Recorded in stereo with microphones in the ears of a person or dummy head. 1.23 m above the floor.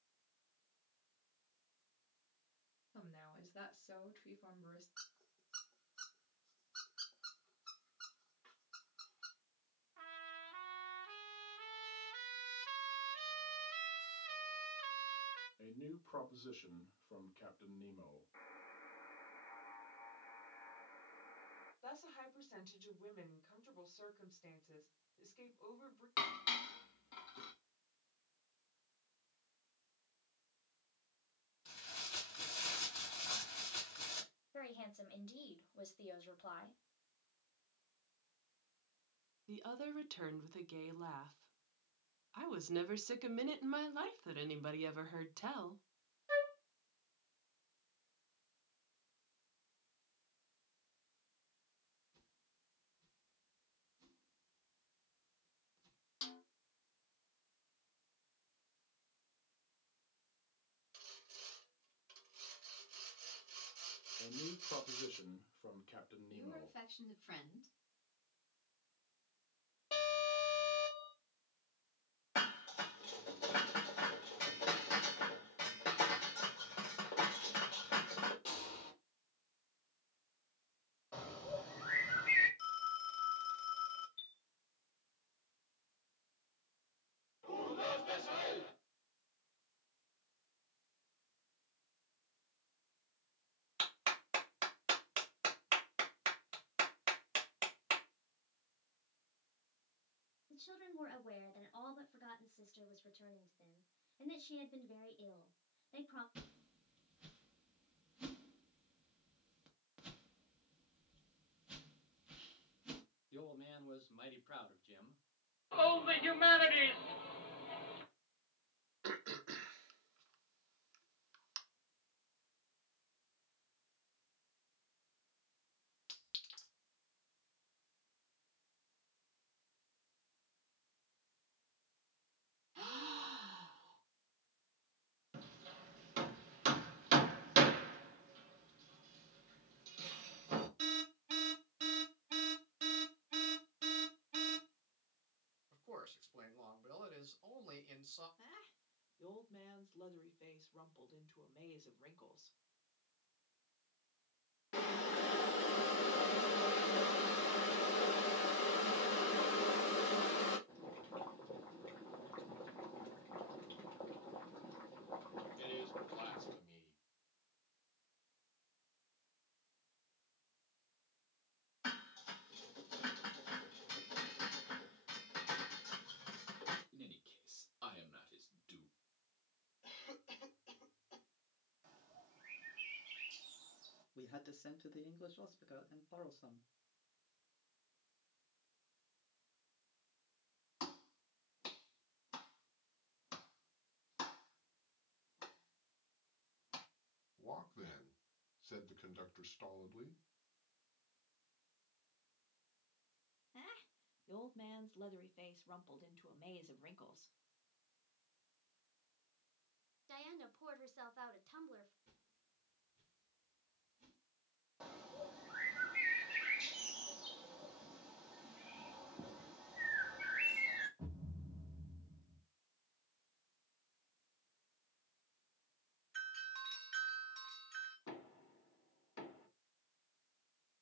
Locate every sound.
2.9 s a woman speaking: 45° left (ahead or behind), 1.7 m
5.0 s a squeak: centre (ahead or behind), 0.6 m
10.0 s a trumpet: 50° right (ahead or behind), 0.5 m
15.6 s a man speaking: 50° left (ahead or behind), 1.6 m
18.3 s a buzzer: 25° left (ahead or behind), 1.1 m
21.8 s a woman speaking: 45° left (ahead or behind), 2 m
26.2 s dishes clattering: 60° left (ahead or behind), 0.7 m
31.6 s tearing paper: 45° left (ahead or behind), 2 m
34.5 s a woman speaking: 40° left (ahead or behind), 0.9 m
39.5 s a woman speaking: 80° right, 0.6 m
46.3 s a flute: 10° right (ahead or behind), 0.9 m
52.1 s a whoosh: 10° right (ahead or behind), 0.9 m
56.2 s a snare drum: 75° left (ahead or behind), 1.1 m
60.9 s sawing: 40° right (ahead or behind), 1.4 m
64.2 s a man speaking: 55° left (ahead or behind), 1.0 m
66.3 s a woman speaking: 75° left (ahead or behind), 1.5 m
69.9 s an alarm: 45° left (ahead or behind), 1.7 m
72.3 s dishes clattering: 40° left (ahead or behind), 0.6 m
78.5 s a gunshot: 40° left (ahead or behind), 1.8 m
81.1 s a bird: 15° left (ahead or behind), 1.4 m
82.6 s a phone ringing: 65° left (ahead or behind), 0.6 m
84.2 s a chime: 50° left (ahead or behind), 1.6 m
87.4 s a shout: 50° left (ahead or behind), 2 m
93.8 s a clap: 40° right (ahead or behind), 1.0 m
100.5 s a woman speaking: 45° left (ahead or behind), 1.3 m
106.3 s a whoosh: 5° left (ahead or behind), 1.0 m
113.3 s a man speaking: 75° left (ahead or behind), 1.1 m
115.7 s a shout: 40° left (ahead or behind), 1.6 m
119.0 s throat clearing: 65° right (ahead or behind), 0.6 m
126.1 s a clink: 40° left (ahead or behind), 1.3 m
132.8 s a gasp: 25° right (ahead or behind), 1.0 m
135.3 s hammering: 35° right (ahead or behind), 0.7 m
140.8 s an alarm: 30° right (ahead or behind), 0.8 m
145.7 s a man speaking: 30° right (ahead or behind), 1.5 m
148.4 s a woman speaking: 40° left (ahead or behind), 1.3 m
154.7 s boiling: 50° left (ahead or behind), 0.8 m
160.7 s boiling: 25° left (ahead or behind), 0.8 m
165.6 s a man speaking: 40° left (ahead or behind), 1.6 m
171.8 s dishes clattering: 75° left (ahead or behind), 2.0 m
176.9 s a man speaking: centre (ahead or behind), 0.8 m
179.8 s a cough: 45° left (ahead or behind), 2 m
181.8 s a bird: 35° right (ahead or behind), 0.6 m
184.2 s a man speaking: 40° left (ahead or behind), 0.6 m
190.8 s a clap: 65° left (ahead or behind), 1.3 m
197.4 s a man speaking: 45° left (ahead or behind), 2 m
203.5 s a woman speaking: 45° left (ahead or behind), 0.8 m
210.1 s a woman speaking: 70° right (ahead or behind), 0.8 m
212.1 s a whoosh: 40° right (ahead or behind), 0.8 m
214.8 s a bird: 5° right (ahead or behind), 0.5 m
221.0 s a thud: 10° right (ahead or behind), 1.5 m
226.1 s a doorbell: 5° right (ahead or behind), 0.9 m
228.1 s knocking: 80° left, 1.4 m